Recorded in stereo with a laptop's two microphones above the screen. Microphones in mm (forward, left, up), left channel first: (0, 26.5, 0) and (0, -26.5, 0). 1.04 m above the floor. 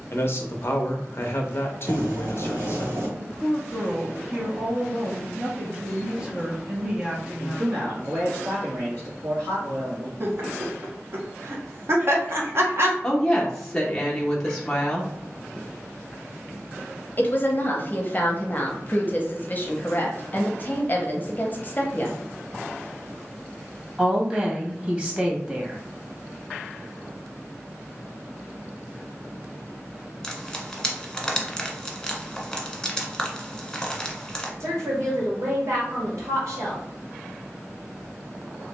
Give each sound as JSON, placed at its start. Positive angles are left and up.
{"t": 0.1, "sound": "a man speaking", "side_deg": 50, "distance_m": 0.7}
{"t": 1.9, "sound": "boiling", "side_deg": -50, "distance_m": 1.4}
{"t": 3.2, "sound": "a woman speaking", "side_deg": -15, "distance_m": 0.9}
{"t": 7.4, "sound": "a man speaking", "side_deg": -65, "distance_m": 1.6}
{"t": 10.2, "sound": "laughter", "side_deg": -50, "distance_m": 0.9}
{"t": 13.0, "sound": "a woman speaking", "side_deg": 10, "distance_m": 0.6}
{"t": 17.2, "sound": "a woman speaking", "side_deg": 35, "distance_m": 0.8}
{"t": 24.0, "sound": "a woman speaking", "side_deg": -25, "distance_m": 1.3}
{"t": 30.2, "sound": "frying", "side_deg": 10, "distance_m": 1.0}
{"t": 34.6, "sound": "a woman speaking", "side_deg": -70, "distance_m": 1.9}